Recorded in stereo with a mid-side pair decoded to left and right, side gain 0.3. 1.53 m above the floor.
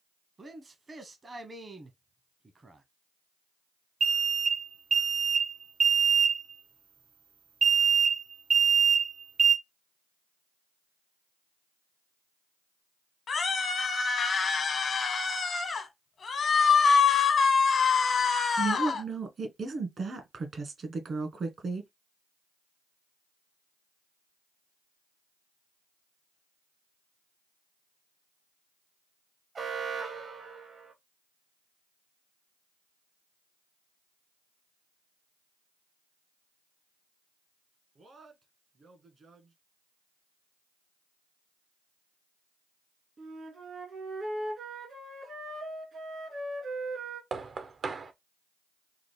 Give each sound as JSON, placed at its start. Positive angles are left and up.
{"t": 0.4, "sound": "a man speaking", "azimuth_deg": -40, "distance_m": 0.8}
{"t": 4.0, "sound": "an alarm", "azimuth_deg": -60, "distance_m": 1.2}
{"t": 13.3, "sound": "a scream", "azimuth_deg": 65, "distance_m": 1.1}
{"t": 18.6, "sound": "a woman speaking", "azimuth_deg": -60, "distance_m": 1.4}
{"t": 29.6, "sound": "an alarm", "azimuth_deg": -65, "distance_m": 1.1}
{"t": 38.0, "sound": "a man speaking", "azimuth_deg": -65, "distance_m": 1.4}
{"t": 43.2, "sound": "a flute", "azimuth_deg": -65, "distance_m": 1.7}
{"t": 47.3, "sound": "knocking", "azimuth_deg": -65, "distance_m": 0.6}